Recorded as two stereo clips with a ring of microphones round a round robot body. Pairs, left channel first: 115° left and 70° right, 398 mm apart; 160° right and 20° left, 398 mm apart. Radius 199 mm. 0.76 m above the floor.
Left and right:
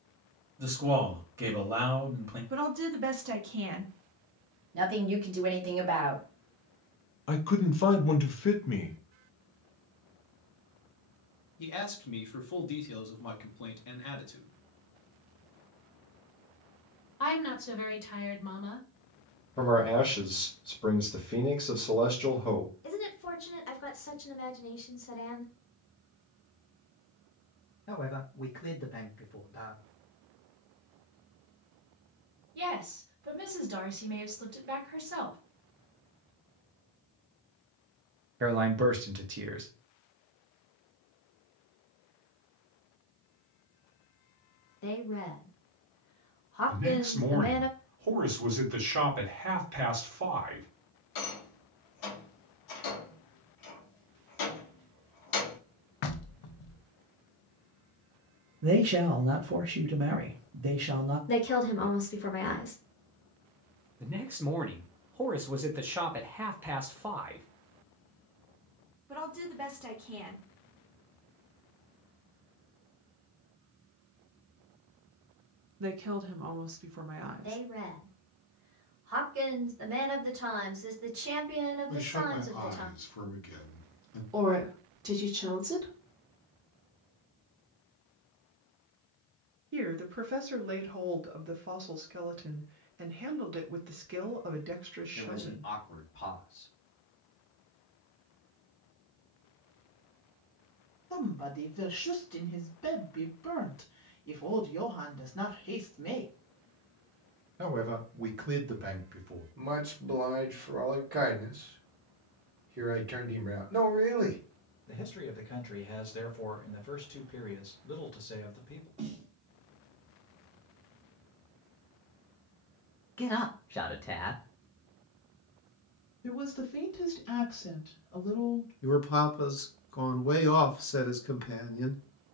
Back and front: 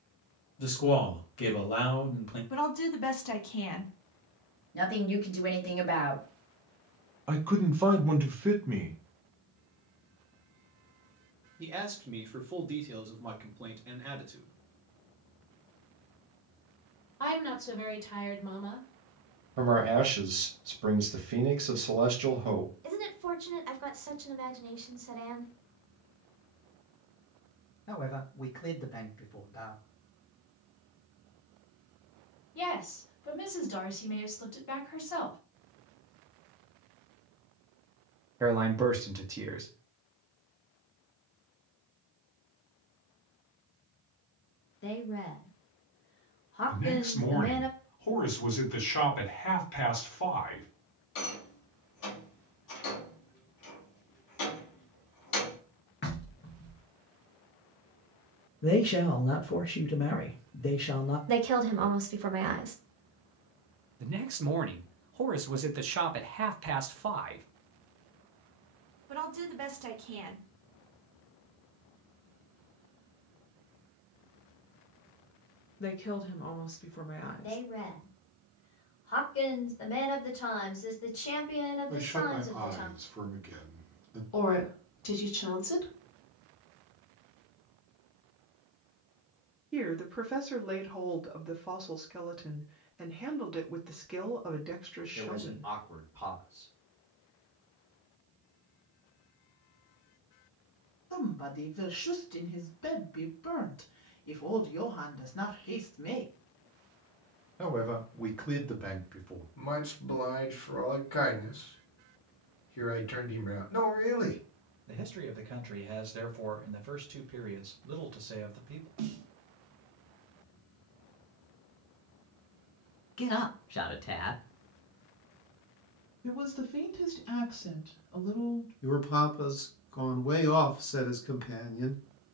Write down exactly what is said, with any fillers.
The squall gave a loud and plain. But I'll do the best I can. Nothing you can do anything about. I couldn't find one to fit me. He asked me for full details of my complaint and attitude. I'm not so very tired, Mama. From our ashes springs the phoenix of celestial hope. Isn't it fortunate I've got such an imagination, said Anne. However, we cleared the bank before dark. Yes, but Missus Darcy may have slipped it back herself. Caroline burst into tears. They read. The next morning, Horace was at the shop at half past five. They shall not force you to marry. They shall not. They killed him almost before my eyes. The next morning, Horace was at the shop at half past five. But I'll do the best I can. They killed him almost before my eyes. They read. Hopkins, the man of the times, is the champion of I the signs of the times. I shut my eyes for him again. Or did you chance it? Here, the professor laid hold of the fossil skeleton and handled it with the skill of a dexterous showman. There was an awkward pause. Somebody will just in his bed be burnt if old Johann does not haste me. However, we cleared the bank before. Much obliged for all your kindness. Here I turned him round. No, really. The history of the country has, therefore, in the first two periods, little to say of the people. Get up, shouted Tad. There was the faintest accent, a little... Your papa's gone way off, said his companion.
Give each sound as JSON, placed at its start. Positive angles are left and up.
{"t": 0.6, "sound": "a man speaking", "azimuth_deg": -150, "distance_m": 1.2}
{"t": 2.5, "sound": "a woman speaking", "azimuth_deg": -125, "distance_m": 0.7}
{"t": 4.7, "sound": "a woman speaking", "azimuth_deg": -95, "distance_m": 1.3}
{"t": 7.3, "sound": "a man speaking", "azimuth_deg": 105, "distance_m": 0.6}
{"t": 11.6, "sound": "a man speaking", "azimuth_deg": 105, "distance_m": 0.9}
{"t": 17.2, "sound": "a woman speaking", "azimuth_deg": 125, "distance_m": 1.2}
{"t": 19.6, "sound": "a man speaking", "azimuth_deg": 35, "distance_m": 0.9}
{"t": 22.8, "sound": "a woman speaking", "azimuth_deg": 60, "distance_m": 0.8}
{"t": 27.9, "sound": "a man speaking", "azimuth_deg": 160, "distance_m": 0.8}
{"t": 32.5, "sound": "a woman speaking", "azimuth_deg": -125, "distance_m": 1.3}
{"t": 38.4, "sound": "a man speaking", "azimuth_deg": -50, "distance_m": 0.7}
{"t": 44.8, "sound": "a woman speaking", "azimuth_deg": 150, "distance_m": 0.7}
{"t": 46.7, "sound": "a man speaking", "azimuth_deg": -115, "distance_m": 1.1}
{"t": 51.1, "sound": "a rattle", "azimuth_deg": 155, "distance_m": 0.8}
{"t": 56.0, "sound": "knocking", "azimuth_deg": 135, "distance_m": 0.5}
{"t": 58.6, "sound": "a man speaking", "azimuth_deg": -110, "distance_m": 0.5}
{"t": 61.3, "sound": "a woman speaking", "azimuth_deg": 50, "distance_m": 0.8}
{"t": 64.0, "sound": "a man speaking", "azimuth_deg": 15, "distance_m": 0.5}
{"t": 69.1, "sound": "a woman speaking", "azimuth_deg": 20, "distance_m": 0.8}
{"t": 75.8, "sound": "a woman speaking", "azimuth_deg": -105, "distance_m": 0.5}
{"t": 77.4, "sound": "a woman speaking", "azimuth_deg": -110, "distance_m": 1.3}
{"t": 81.9, "sound": "a man speaking", "azimuth_deg": 105, "distance_m": 1.0}
{"t": 84.3, "sound": "a woman speaking", "azimuth_deg": -145, "distance_m": 1.0}
{"t": 89.7, "sound": "a woman speaking", "azimuth_deg": -65, "distance_m": 0.7}
{"t": 95.2, "sound": "a man speaking", "azimuth_deg": 100, "distance_m": 1.0}
{"t": 101.1, "sound": "a woman speaking", "azimuth_deg": -165, "distance_m": 1.5}
{"t": 107.6, "sound": "a man speaking", "azimuth_deg": -75, "distance_m": 0.8}
{"t": 109.6, "sound": "a man speaking", "azimuth_deg": -125, "distance_m": 1.1}
{"t": 114.9, "sound": "a man speaking", "azimuth_deg": 55, "distance_m": 0.8}
{"t": 119.0, "sound": "a snare drum", "azimuth_deg": 5, "distance_m": 0.6}
{"t": 123.2, "sound": "a man speaking", "azimuth_deg": -165, "distance_m": 0.6}
{"t": 126.2, "sound": "a woman speaking", "azimuth_deg": 160, "distance_m": 1.6}
{"t": 128.8, "sound": "a man speaking", "azimuth_deg": 160, "distance_m": 0.7}